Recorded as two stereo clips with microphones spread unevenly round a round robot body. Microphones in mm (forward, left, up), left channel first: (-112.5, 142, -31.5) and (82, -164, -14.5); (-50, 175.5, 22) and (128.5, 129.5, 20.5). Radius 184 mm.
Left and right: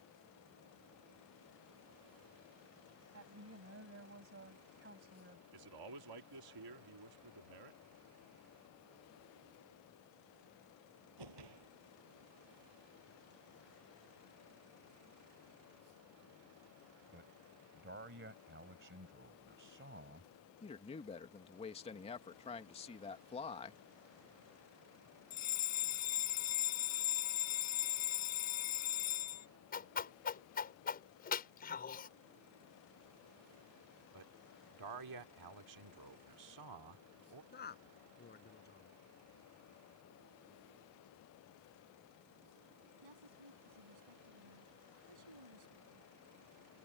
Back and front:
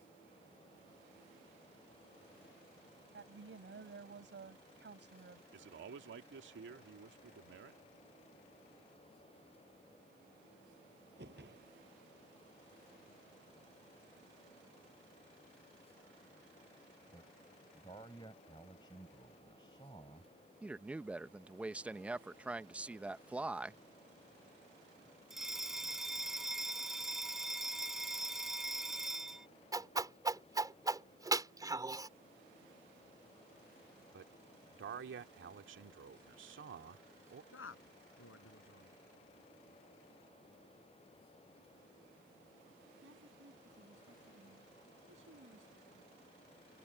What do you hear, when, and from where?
3.1 s a woman speaking: 5° right; by 5.4 s 5° left
5.5 s a man speaking: 25° right
11.2 s a whoosh: 75° right
17.1 s a man speaking: 115° right
20.6 s a man speaking: 65° left
25.3 s a fire alarm: 75° left
29.7 s a whoosh: 55° left
34.1 s a man speaking: 15° right
37.5 s a man speaking: 175° right
43.0 s a woman speaking: 65° right